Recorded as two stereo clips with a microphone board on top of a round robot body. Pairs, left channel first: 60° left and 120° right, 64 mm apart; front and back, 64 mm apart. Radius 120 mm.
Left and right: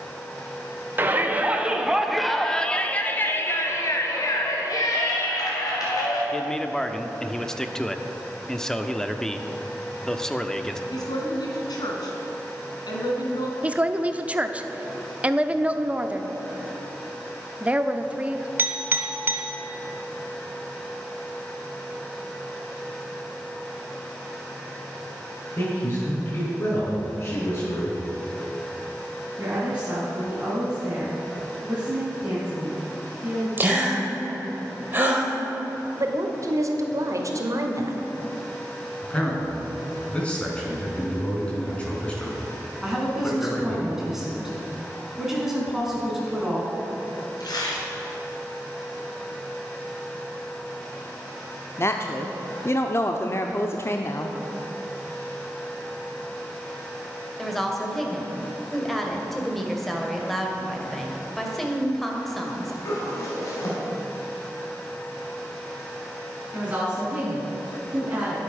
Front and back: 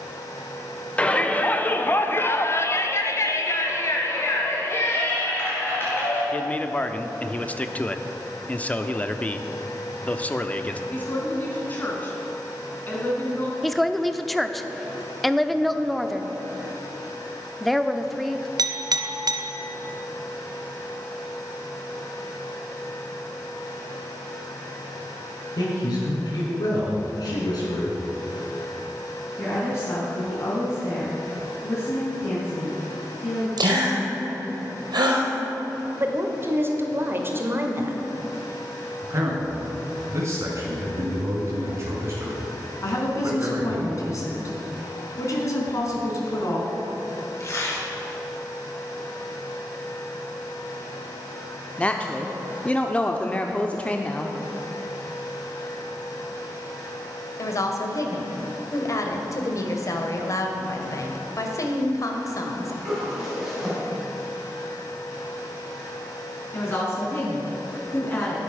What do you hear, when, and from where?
1.0 s a shout: 70° right, 2 m; by 6.2 s 55° left, 3.5 m
6.3 s a man speaking: 5° right, 1.0 m
10.9 s a woman speaking: 65° left, 4 m
13.6 s a woman speaking: 85° right, 1.1 m
18.6 s a clink: 175° right, 1.5 m
25.6 s a man speaking: straight ahead, 5 m
29.4 s a woman speaking: 45° right, 3.5 m
33.6 s a gasp: straight behind, 4.5 m
36.0 s a woman speaking: 135° right, 2 m
39.0 s a man speaking: 130° left, 4.5 m
42.8 s a woman speaking: 35° right, 4.5 m
47.4 s tearing paper: 45° left, 4 m
51.8 s a woman speaking: 60° left, 1.1 m
57.4 s a woman speaking: 25° right, 2 m
62.9 s a bird: 100° left, 5 m
66.5 s a woman speaking: 50° right, 6.5 m